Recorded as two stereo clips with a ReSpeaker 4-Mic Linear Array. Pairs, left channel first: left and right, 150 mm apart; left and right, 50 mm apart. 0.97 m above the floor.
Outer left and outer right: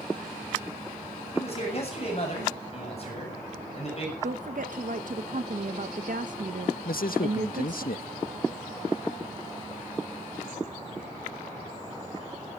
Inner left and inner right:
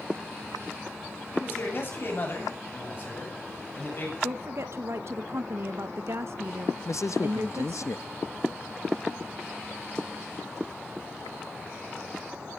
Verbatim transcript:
was here yesterday, Mother. And the big... Don't forget to write to the company about the gas meter. This is ridiculous.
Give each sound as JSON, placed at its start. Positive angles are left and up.
{"t": 1.3, "sound": "a man speaking", "side_deg": 40, "distance_m": 8.0}
{"t": 4.2, "sound": "a woman speaking", "side_deg": -60, "distance_m": 0.8}
{"t": 6.8, "sound": "a man speaking", "side_deg": 75, "distance_m": 0.7}